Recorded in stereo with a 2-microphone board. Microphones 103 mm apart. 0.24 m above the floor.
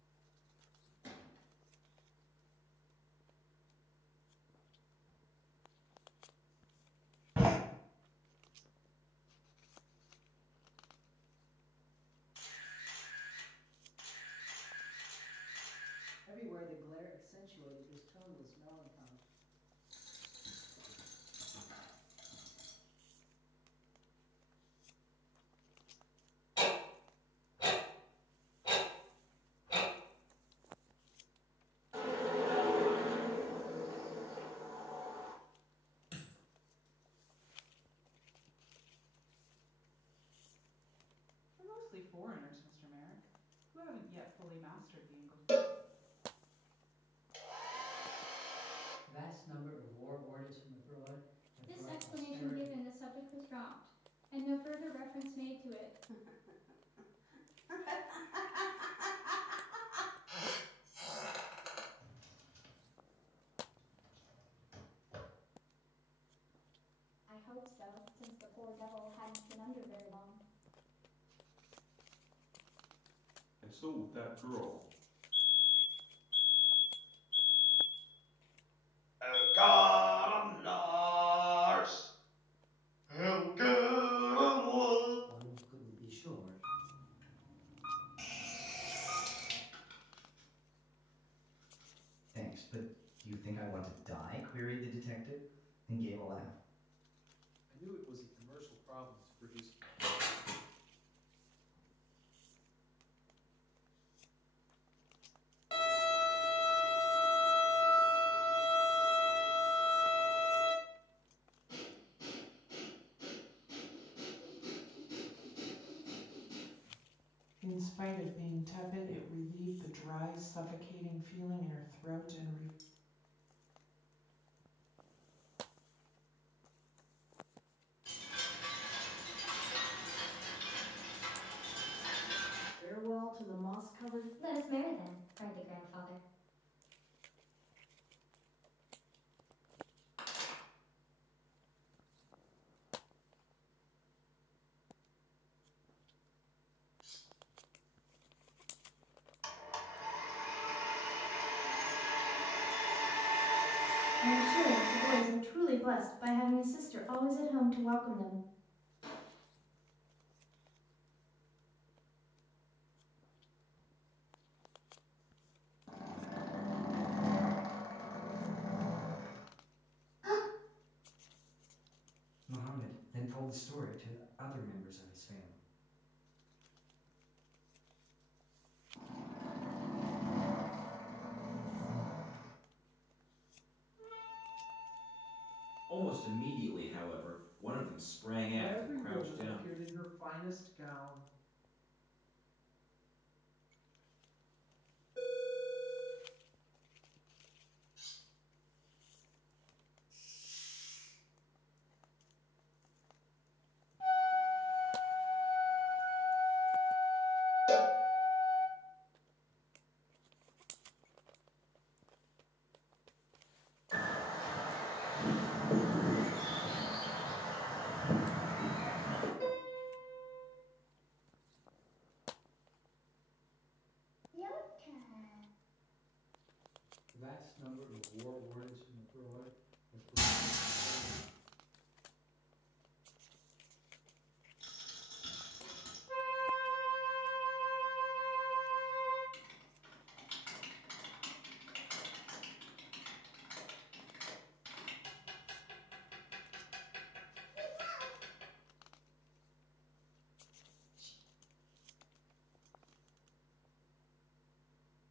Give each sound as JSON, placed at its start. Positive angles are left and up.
{"t": 1.0, "sound": "a gunshot", "side_deg": -25, "distance_m": 1.0}
{"t": 7.4, "sound": "a door slam", "side_deg": -15, "distance_m": 1.1}
{"t": 12.3, "sound": "a camera shutter", "side_deg": 60, "distance_m": 0.9}
{"t": 16.3, "sound": "a man speaking", "side_deg": -5, "distance_m": 2.0}
{"t": 19.9, "sound": "a dropped coin", "side_deg": 55, "distance_m": 1.0}
{"t": 26.6, "sound": "ticking", "side_deg": 45, "distance_m": 1.5}
{"t": 31.9, "sound": "a whoosh", "side_deg": -30, "distance_m": 0.8}
{"t": 36.1, "sound": "a dropped coin", "side_deg": 75, "distance_m": 1.1}
{"t": 41.6, "sound": "a woman speaking", "side_deg": -25, "distance_m": 1.0}
{"t": 45.5, "sound": "a cowbell", "side_deg": 75, "distance_m": 0.7}
{"t": 47.3, "sound": "a hair dryer", "side_deg": -15, "distance_m": 1.0}
{"t": 49.1, "sound": "a man speaking", "side_deg": 10, "distance_m": 1.4}
{"t": 51.7, "sound": "a woman speaking", "side_deg": 30, "distance_m": 1.3}
{"t": 56.1, "sound": "laughter", "side_deg": -25, "distance_m": 1.1}
{"t": 60.3, "sound": "a squeak", "side_deg": -5, "distance_m": 0.8}
{"t": 62.0, "sound": "a drawer", "side_deg": -25, "distance_m": 0.7}
{"t": 67.3, "sound": "a woman speaking", "side_deg": 30, "distance_m": 1.3}
{"t": 73.6, "sound": "a man speaking", "side_deg": -15, "distance_m": 1.2}
{"t": 75.3, "sound": "a fire alarm", "side_deg": 15, "distance_m": 1.9}
{"t": 79.2, "sound": "singing", "side_deg": 15, "distance_m": 1.0}
{"t": 85.3, "sound": "a man speaking", "side_deg": 25, "distance_m": 1.5}
{"t": 86.6, "sound": "a camera shutter", "side_deg": 30, "distance_m": 1.6}
{"t": 88.2, "sound": "a running tap", "side_deg": 0, "distance_m": 0.6}
{"t": 89.7, "sound": "chopping", "side_deg": -15, "distance_m": 1.1}
{"t": 92.3, "sound": "a man speaking", "side_deg": 30, "distance_m": 1.8}
{"t": 97.7, "sound": "a man speaking", "side_deg": 0, "distance_m": 1.3}
{"t": 99.8, "sound": "tearing paper", "side_deg": -15, "distance_m": 1.6}
{"t": 105.7, "sound": "a violin", "side_deg": 60, "distance_m": 0.6}
{"t": 111.7, "sound": "breathing", "side_deg": 40, "distance_m": 0.7}
{"t": 117.6, "sound": "a woman speaking", "side_deg": 40, "distance_m": 1.8}
{"t": 122.8, "sound": "cutlery clinking", "side_deg": 35, "distance_m": 0.6}
{"t": 128.1, "sound": "a chime", "side_deg": 25, "distance_m": 1.5}
{"t": 132.8, "sound": "a woman speaking", "side_deg": 30, "distance_m": 1.6}
{"t": 134.4, "sound": "a woman speaking", "side_deg": 45, "distance_m": 1.4}
{"t": 140.2, "sound": "a pop", "side_deg": 55, "distance_m": 1.1}
{"t": 147.0, "sound": "cutlery clinking", "side_deg": -5, "distance_m": 0.6}
{"t": 149.4, "sound": "a blender", "side_deg": -25, "distance_m": 0.6}
{"t": 154.2, "sound": "a woman speaking", "side_deg": 20, "distance_m": 1.1}
{"t": 159.0, "sound": "a gunshot", "side_deg": 50, "distance_m": 0.6}
{"t": 165.9, "sound": "a zipper", "side_deg": 40, "distance_m": 0.7}
{"t": 170.2, "sound": "a gasp", "side_deg": -10, "distance_m": 1.6}
{"t": 172.5, "sound": "a man speaking", "side_deg": 35, "distance_m": 1.7}
{"t": 178.9, "sound": "a zipper", "side_deg": 35, "distance_m": 2.0}
{"t": 184.0, "sound": "a flute", "side_deg": 60, "distance_m": 1.0}
{"t": 185.9, "sound": "a man speaking", "side_deg": 25, "distance_m": 1.0}
{"t": 188.6, "sound": "a woman speaking", "side_deg": 25, "distance_m": 1.7}
{"t": 195.2, "sound": "a phone ringing", "side_deg": 30, "distance_m": 1.1}
{"t": 198.0, "sound": "cutlery clinking", "side_deg": 30, "distance_m": 0.5}
{"t": 200.1, "sound": "a hiss", "side_deg": 40, "distance_m": 1.7}
{"t": 204.0, "sound": "a trumpet", "side_deg": 55, "distance_m": 0.6}
{"t": 207.7, "sound": "a cowbell", "side_deg": 35, "distance_m": 1.0}
{"t": 213.9, "sound": "a bird", "side_deg": 40, "distance_m": 1.5}
{"t": 219.4, "sound": "a piano", "side_deg": 35, "distance_m": 1.2}
{"t": 224.3, "sound": "a child speaking", "side_deg": 5, "distance_m": 0.5}
{"t": 227.1, "sound": "a man speaking", "side_deg": 25, "distance_m": 1.5}
{"t": 230.2, "sound": "frying", "side_deg": 40, "distance_m": 1.0}
{"t": 234.6, "sound": "a dropped coin", "side_deg": 55, "distance_m": 1.0}
{"t": 236.1, "sound": "a flute", "side_deg": 50, "distance_m": 1.4}
{"t": 239.3, "sound": "writing", "side_deg": 15, "distance_m": 0.9}
{"t": 245.0, "sound": "ticking", "side_deg": 75, "distance_m": 1.1}
{"t": 247.6, "sound": "a child speaking", "side_deg": -15, "distance_m": 0.8}
{"t": 251.0, "sound": "whispering", "side_deg": -20, "distance_m": 1.1}